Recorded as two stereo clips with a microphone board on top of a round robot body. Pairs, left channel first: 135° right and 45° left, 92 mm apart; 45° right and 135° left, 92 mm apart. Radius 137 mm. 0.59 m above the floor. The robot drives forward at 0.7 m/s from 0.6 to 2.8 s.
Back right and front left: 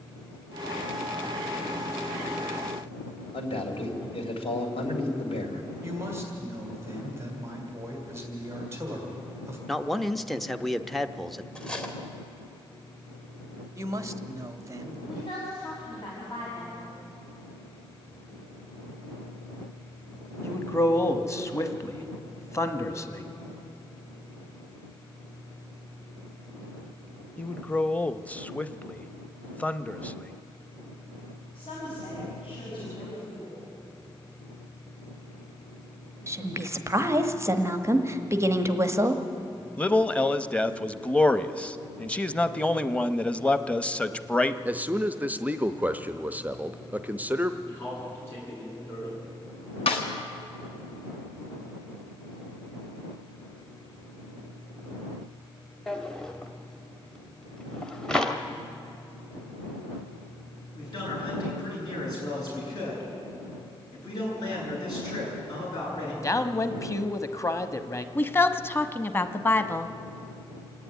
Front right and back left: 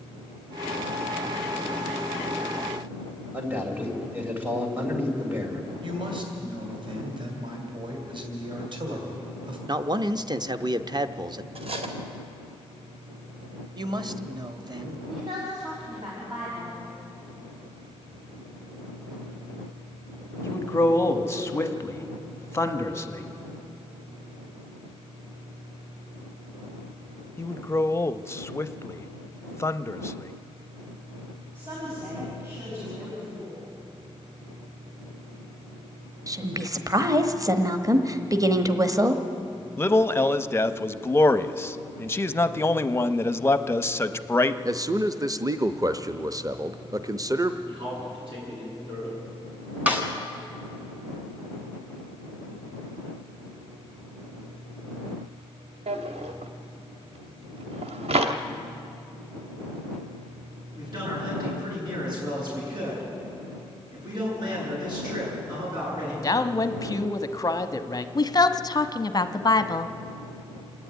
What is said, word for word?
Undoubtedly, it had fallen underneath the bear. You must know, then, that my boy was in the artillery. Not one instance have we of tadpoles at... You must know, then... We fell to talking about the Bible. You would grow old swiftly, thunderously. You would grow old swiftly, thunderously. Some say shows you what you do. Shouldn't be surprised, said Malcolm, beginning to whistle. Little Ella's death was glorious, and she is not the only one that has left us such bright... As soon as this legal question was settled, a considerable... We've done our hunting pretty near as well as we could. If we don't land her this trip, I'm about ready. Down went Pew with a cry that rang. We fell to talking about the Bible.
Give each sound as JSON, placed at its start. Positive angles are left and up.
{"t": 3.3, "sound": "a man speaking", "azimuth_deg": -155, "distance_m": 3.0}
{"t": 5.8, "sound": "a man speaking", "azimuth_deg": 105, "distance_m": 2.5}
{"t": 9.7, "sound": "a man speaking", "azimuth_deg": 135, "distance_m": 0.9}
{"t": 11.6, "sound": "cutlery clinking", "azimuth_deg": 145, "distance_m": 1.8}
{"t": 13.8, "sound": "a man speaking", "azimuth_deg": 100, "distance_m": 1.3}
{"t": 15.1, "sound": "a woman speaking", "azimuth_deg": 175, "distance_m": 5.0}
{"t": 20.4, "sound": "a man speaking", "azimuth_deg": -95, "distance_m": 1.6}
{"t": 27.4, "sound": "a man speaking", "azimuth_deg": -75, "distance_m": 0.7}
{"t": 31.6, "sound": "a woman speaking", "azimuth_deg": -160, "distance_m": 6.0}
{"t": 36.3, "sound": "a woman speaking", "azimuth_deg": 95, "distance_m": 1.2}
{"t": 39.8, "sound": "a man speaking", "azimuth_deg": -70, "distance_m": 0.8}
{"t": 44.6, "sound": "a man speaking", "azimuth_deg": 110, "distance_m": 0.8}
{"t": 47.6, "sound": "a man speaking", "azimuth_deg": 160, "distance_m": 8.5}
{"t": 49.9, "sound": "a snare drum", "azimuth_deg": -150, "distance_m": 2.0}
{"t": 55.9, "sound": "a drawer", "azimuth_deg": 140, "distance_m": 1.0}
{"t": 60.8, "sound": "a man speaking", "azimuth_deg": 180, "distance_m": 9.0}
{"t": 66.2, "sound": "a man speaking", "azimuth_deg": -85, "distance_m": 1.2}
{"t": 68.2, "sound": "a woman speaking", "azimuth_deg": -75, "distance_m": 1.0}